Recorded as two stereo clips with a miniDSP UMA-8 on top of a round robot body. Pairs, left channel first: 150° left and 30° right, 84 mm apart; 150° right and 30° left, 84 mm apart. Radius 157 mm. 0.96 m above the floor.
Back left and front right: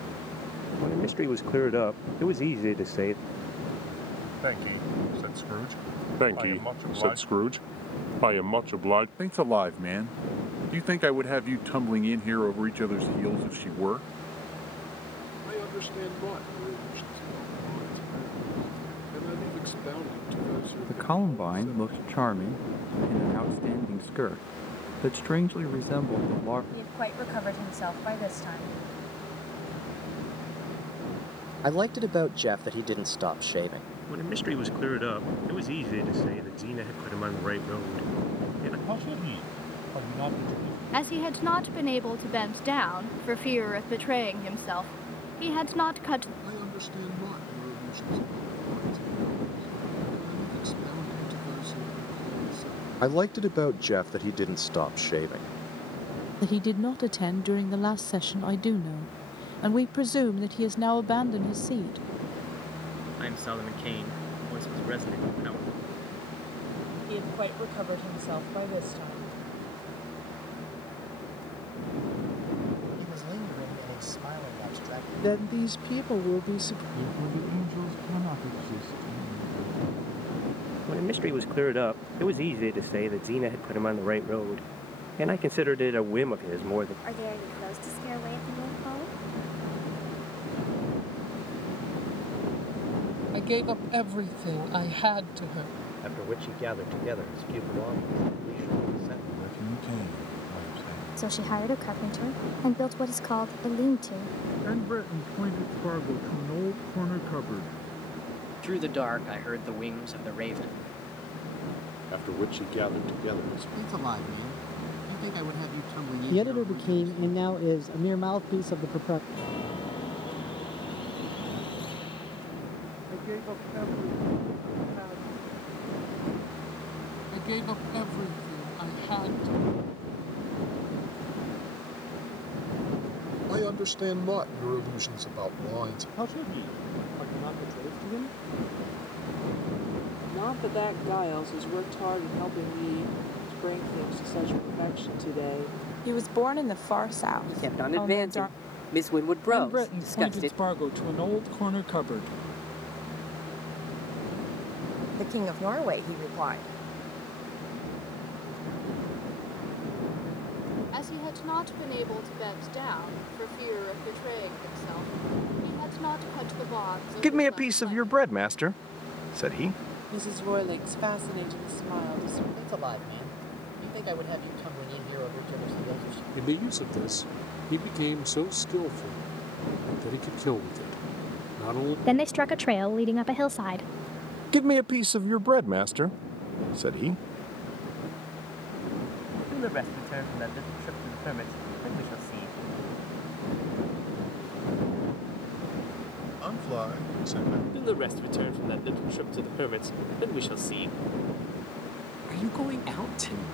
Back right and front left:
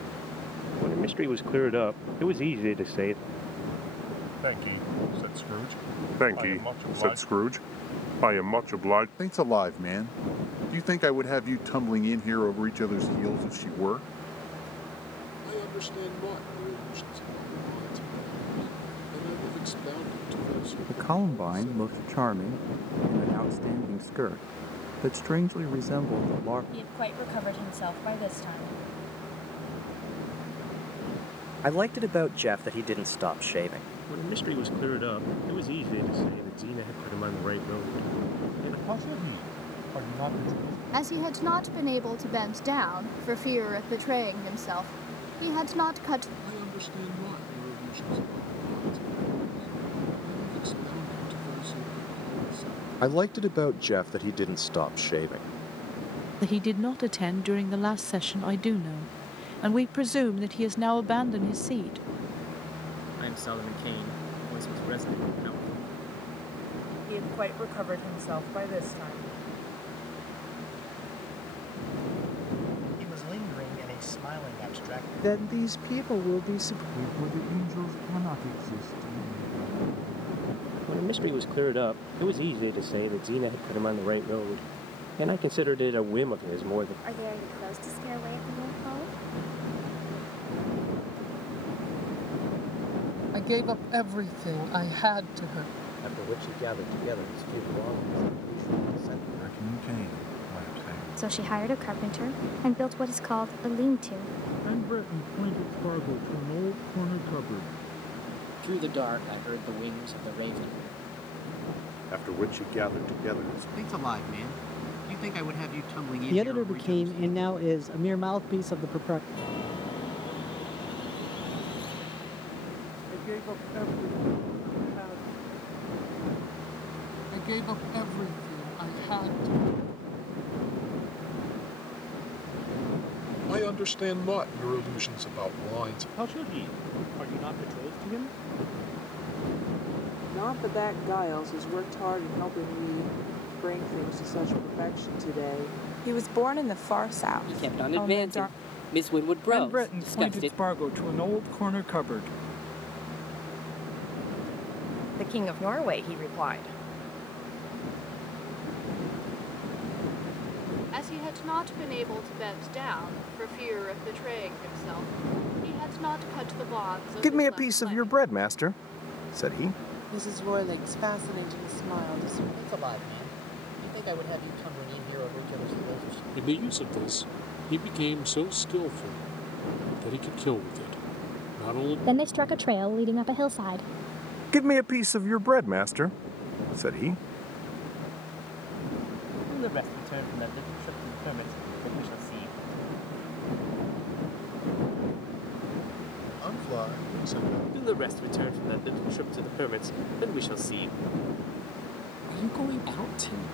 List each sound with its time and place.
0.8 s a man speaking: 105° left
4.4 s a man speaking: 5° left
6.2 s a man speaking: 25° right
9.2 s a man speaking: 95° right
15.4 s a man speaking: 135° right
20.9 s a man speaking: 85° left
26.7 s a woman speaking: 155° right
31.6 s a man speaking: 30° right
34.1 s a man speaking: 125° right
38.9 s a man speaking: 15° right
40.9 s a woman speaking: 80° left
46.4 s a man speaking: 5° left
53.0 s a man speaking: straight behind
56.4 s a woman speaking: 115° left
63.2 s a man speaking: 105° right
67.1 s a woman speaking: 35° right
73.0 s a man speaking: 70° right
75.2 s a woman speaking: 165° left
76.9 s a man speaking: 25° right
80.9 s a man speaking: 35° left
87.0 s a woman speaking: 90° left
93.3 s a woman speaking: 15° right
96.0 s a man speaking: 105° right
99.3 s a man speaking: 140° left
101.2 s a woman speaking: 110° left
104.6 s a man speaking: 145° right
108.6 s a man speaking: 55° left
112.1 s a man speaking: 150° left
113.8 s a man speaking: 65° right
116.3 s a man speaking: 125° left
119.3 s a chime: straight behind
123.1 s a woman speaking: 85° right
127.3 s a woman speaking: 170° left
133.5 s a man speaking: 70° right
136.2 s a man speaking: 115° left
140.3 s a woman speaking: 160° left
146.1 s a woman speaking: 170° left
147.5 s a man speaking: 155° right
149.5 s a man speaking: 145° left
155.2 s a woman speaking: 75° right
160.9 s a woman speaking: 110° left
167.2 s a man speaking: 105° right
170.1 s a woman speaking: 5° right
172.6 s a man speaking: straight ahead
176.3 s a man speaking: 160° right
182.1 s a woman speaking: 65° left
184.5 s a man speaking: 30° right
189.5 s a man speaking: 145° right
196.4 s a man speaking: 110° right
197.7 s a man speaking: 175° left
202.3 s a woman speaking: 125° right